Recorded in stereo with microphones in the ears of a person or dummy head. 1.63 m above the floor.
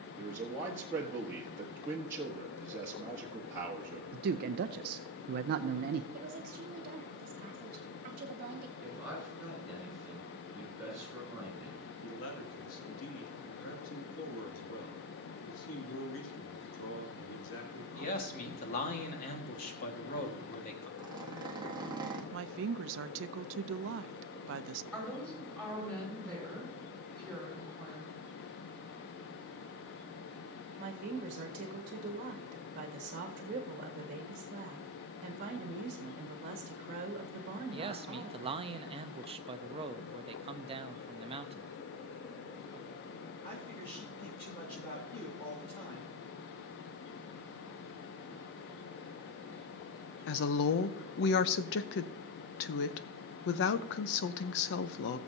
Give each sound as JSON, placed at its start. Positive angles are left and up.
{"t": 0.2, "sound": "a man speaking", "side_deg": -20, "distance_m": 1.2}
{"t": 4.1, "sound": "a man speaking", "side_deg": -55, "distance_m": 0.5}
{"t": 6.1, "sound": "a woman speaking", "side_deg": -40, "distance_m": 1.6}
{"t": 8.8, "sound": "a man speaking", "side_deg": -10, "distance_m": 6.0}
{"t": 12.0, "sound": "a man speaking", "side_deg": 75, "distance_m": 2.0}
{"t": 17.9, "sound": "a man speaking", "side_deg": 50, "distance_m": 1.6}
{"t": 21.0, "sound": "a zipper", "side_deg": -20, "distance_m": 1.3}
{"t": 22.3, "sound": "a woman speaking", "side_deg": -70, "distance_m": 0.6}
{"t": 24.9, "sound": "a woman speaking", "side_deg": 5, "distance_m": 6.0}
{"t": 30.8, "sound": "a woman speaking", "side_deg": -40, "distance_m": 1.5}
{"t": 37.7, "sound": "a man speaking", "side_deg": -25, "distance_m": 0.6}
{"t": 43.4, "sound": "a man speaking", "side_deg": 35, "distance_m": 3.0}
{"t": 50.3, "sound": "a woman speaking", "side_deg": 65, "distance_m": 0.7}